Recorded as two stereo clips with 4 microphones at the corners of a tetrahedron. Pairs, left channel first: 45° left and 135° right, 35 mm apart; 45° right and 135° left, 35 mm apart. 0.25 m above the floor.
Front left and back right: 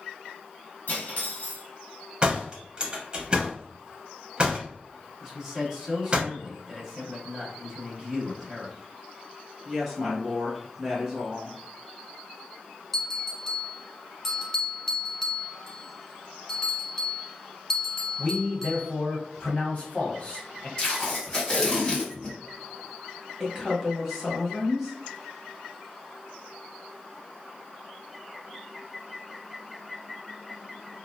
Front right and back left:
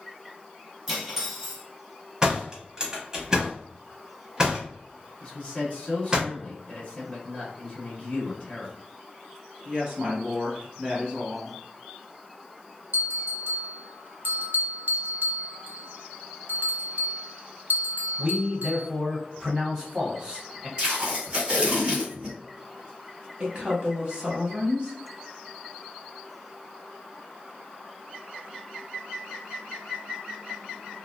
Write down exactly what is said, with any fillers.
This was said so sternly that it sent McNutt into an ague of terror. Yes, my lord, that is all. We, therefore, pronounce false. A couple of sovereigns?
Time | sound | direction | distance
0.9 | cutlery clinking | 55° left | 1.2 m
2.2 | a door slam | 175° right | 0.8 m
5.2 | a man speaking | 85° right | 1.5 m
9.7 | a woman speaking | 160° left | 1.1 m
12.9 | a bell | 130° left | 0.8 m
18.2 | a man speaking | 80° left | 1.2 m
20.8 | tape being pulled | 110° left | 1.7 m
23.4 | a woman speaking | 160° left | 1.2 m